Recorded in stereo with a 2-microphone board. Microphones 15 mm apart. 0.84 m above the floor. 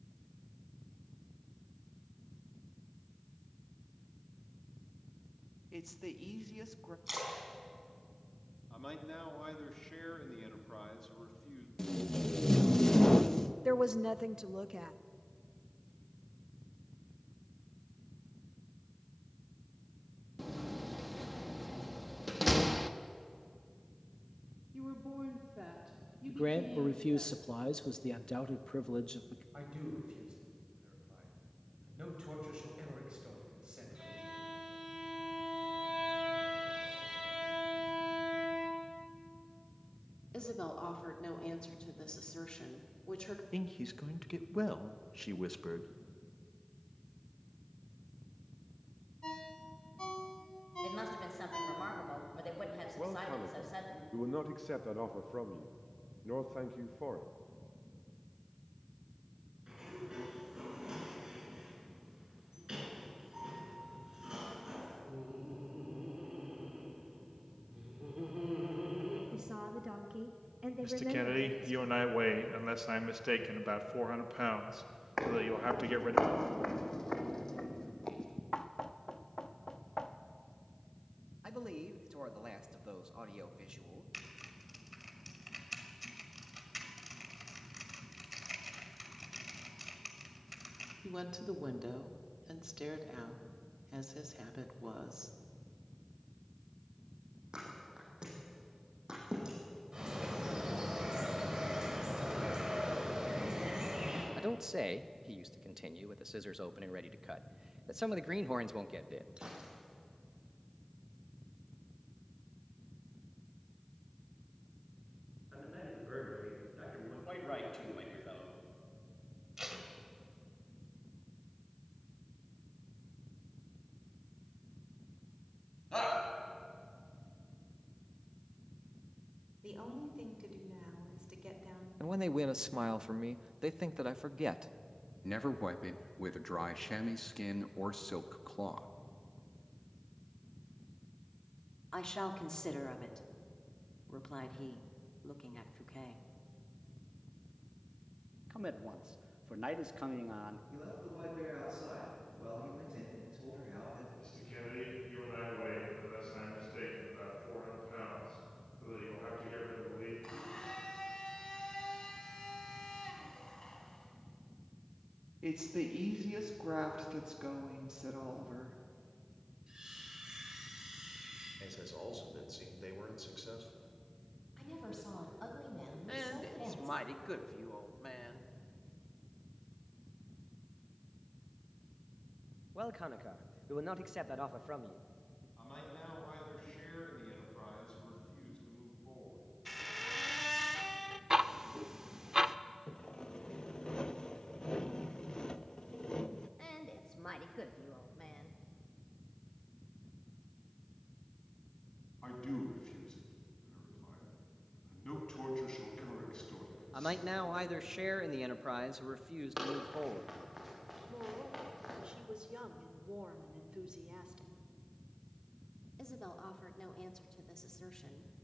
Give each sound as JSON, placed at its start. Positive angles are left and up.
{"t": 5.7, "sound": "a woman speaking", "side_deg": 5, "distance_m": 1.0}
{"t": 7.1, "sound": "a splash", "side_deg": -10, "distance_m": 4.5}
{"t": 8.7, "sound": "a man speaking", "side_deg": 20, "distance_m": 2.0}
{"t": 11.8, "sound": "tape being pulled", "side_deg": 30, "distance_m": 0.7}
{"t": 13.7, "sound": "a woman speaking", "side_deg": -50, "distance_m": 0.8}
{"t": 20.4, "sound": "a door slam", "side_deg": 5, "distance_m": 0.9}
{"t": 24.7, "sound": "a woman speaking", "side_deg": -30, "distance_m": 1.9}
{"t": 26.3, "sound": "a man speaking", "side_deg": 55, "distance_m": 0.7}
{"t": 29.5, "sound": "a man speaking", "side_deg": -80, "distance_m": 4.0}
{"t": 34.0, "sound": "a violin", "side_deg": -55, "distance_m": 8.5}
{"t": 40.3, "sound": "a woman speaking", "side_deg": 70, "distance_m": 2.0}
{"t": 43.5, "sound": "a man speaking", "side_deg": 15, "distance_m": 1.0}
{"t": 49.2, "sound": "a ringtone", "side_deg": 85, "distance_m": 3.0}
{"t": 50.8, "sound": "a woman speaking", "side_deg": 5, "distance_m": 4.5}
{"t": 53.0, "sound": "a man speaking", "side_deg": 5, "distance_m": 0.8}
{"t": 59.7, "sound": "a sliding door", "side_deg": -40, "distance_m": 10.0}
{"t": 65.0, "sound": "laughter", "side_deg": -30, "distance_m": 2.5}
{"t": 69.3, "sound": "a woman speaking", "side_deg": -55, "distance_m": 1.4}
{"t": 70.8, "sound": "a man speaking", "side_deg": -25, "distance_m": 1.2}
{"t": 75.2, "sound": "footsteps", "side_deg": 15, "distance_m": 2.5}
{"t": 78.5, "sound": "knocking", "side_deg": 40, "distance_m": 0.8}
{"t": 81.4, "sound": "a man speaking", "side_deg": -50, "distance_m": 1.4}
{"t": 84.1, "sound": "typing on a keyboard", "side_deg": -5, "distance_m": 2.0}
{"t": 91.0, "sound": "a woman speaking", "side_deg": -45, "distance_m": 1.8}
{"t": 97.5, "sound": "a thud", "side_deg": -50, "distance_m": 7.0}
{"t": 99.9, "sound": "a bird", "side_deg": -55, "distance_m": 5.0}
{"t": 104.4, "sound": "a man speaking", "side_deg": -35, "distance_m": 0.7}
{"t": 109.4, "sound": "a gunshot", "side_deg": -80, "distance_m": 5.5}
{"t": 115.5, "sound": "a man speaking", "side_deg": -15, "distance_m": 8.5}
{"t": 117.3, "sound": "a man speaking", "side_deg": 30, "distance_m": 5.0}
{"t": 119.6, "sound": "tape being pulled", "side_deg": -35, "distance_m": 2.5}
{"t": 125.9, "sound": "a shout", "side_deg": 50, "distance_m": 5.0}
{"t": 129.6, "sound": "a woman speaking", "side_deg": -80, "distance_m": 3.0}
{"t": 132.0, "sound": "a man speaking", "side_deg": -55, "distance_m": 0.7}
{"t": 135.2, "sound": "a man speaking", "side_deg": 20, "distance_m": 0.9}
{"t": 141.9, "sound": "a woman speaking", "side_deg": 45, "distance_m": 1.6}
{"t": 148.5, "sound": "a man speaking", "side_deg": -60, "distance_m": 1.1}
{"t": 150.7, "sound": "a man speaking", "side_deg": -65, "distance_m": 9.5}
{"t": 154.2, "sound": "a man speaking", "side_deg": 65, "distance_m": 8.5}
{"t": 160.2, "sound": "a blender", "side_deg": 55, "distance_m": 4.5}
{"t": 165.4, "sound": "a woman speaking", "side_deg": -60, "distance_m": 1.5}
{"t": 169.7, "sound": "cutlery clinking", "side_deg": -55, "distance_m": 8.5}
{"t": 171.6, "sound": "a man speaking", "side_deg": -10, "distance_m": 3.0}
{"t": 174.6, "sound": "a woman speaking", "side_deg": 10, "distance_m": 4.0}
{"t": 176.1, "sound": "a woman speaking", "side_deg": 20, "distance_m": 1.6}
{"t": 182.8, "sound": "a man speaking", "side_deg": -30, "distance_m": 0.8}
{"t": 185.6, "sound": "a man speaking", "side_deg": 55, "distance_m": 6.5}
{"t": 189.7, "sound": "a squeak", "side_deg": 0, "distance_m": 0.8}
{"t": 191.3, "sound": "ticking", "side_deg": -30, "distance_m": 0.6}
{"t": 192.9, "sound": "sawing", "side_deg": 60, "distance_m": 0.6}
{"t": 196.6, "sound": "a woman speaking", "side_deg": 40, "distance_m": 1.0}
{"t": 202.2, "sound": "a man speaking", "side_deg": 45, "distance_m": 6.0}
{"t": 206.9, "sound": "a man speaking", "side_deg": -30, "distance_m": 0.8}
{"t": 209.6, "sound": "running footsteps", "side_deg": -10, "distance_m": 9.0}
{"t": 211.1, "sound": "a woman speaking", "side_deg": -80, "distance_m": 2.5}
{"t": 216.0, "sound": "a woman speaking", "side_deg": 35, "distance_m": 1.7}